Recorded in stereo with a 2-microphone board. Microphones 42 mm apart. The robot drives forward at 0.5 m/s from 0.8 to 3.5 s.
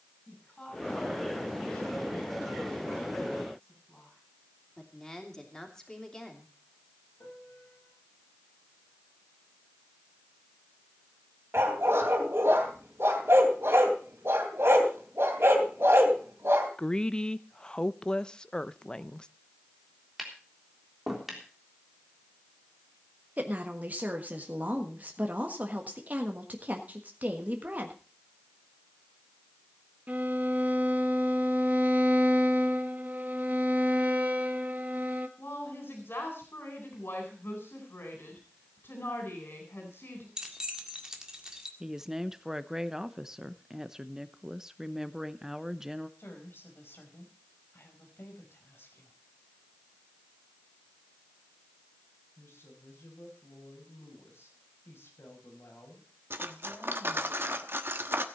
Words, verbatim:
He cautiously to fly. But Nan did not scream again. Greedy, hopeless earthlings. It not only serves as lungs, but also helps the animal to catch its daily bread. While his exasperated wife vociferated, Thénardier had seated... He is named for a great officer, answered Nicholas, remembering our general... Sir, said the servant, I have a favor to ask you. Miss Elizabeth Lloyd Lewis, he spelled aloud.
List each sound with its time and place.
0.3 s a woman speaking: 25° left (ahead or behind), 7 m; by 4.2 s 20° left (ahead or behind), 8.5 m
4.8 s a woman speaking: 15° left (ahead or behind), 3 m
7.2 s a piano: 55° left (ahead or behind), 9 m
11.5 s a dog barking: 75° right (ahead or behind), 3 m
16.8 s a woman speaking: 20° left (ahead or behind), 0.6 m
20.2 s tapping: centre (ahead or behind), 3.5 m
23.4 s a woman speaking: 40° right (ahead or behind), 1.4 m
30.1 s a violin: 40° right (ahead or behind), 1.2 m
35.4 s a woman speaking: 65° left (ahead or behind), 4 m
40.4 s keys jangling: 15° right (ahead or behind), 1.8 m
41.8 s a woman speaking: 10° right (ahead or behind), 0.8 m
46.2 s a woman speaking: 70° left (ahead or behind), 4.5 m
52.4 s a woman speaking: 80° left, 6 m
56.3 s cutlery clinking: 65° right (ahead or behind), 1.1 m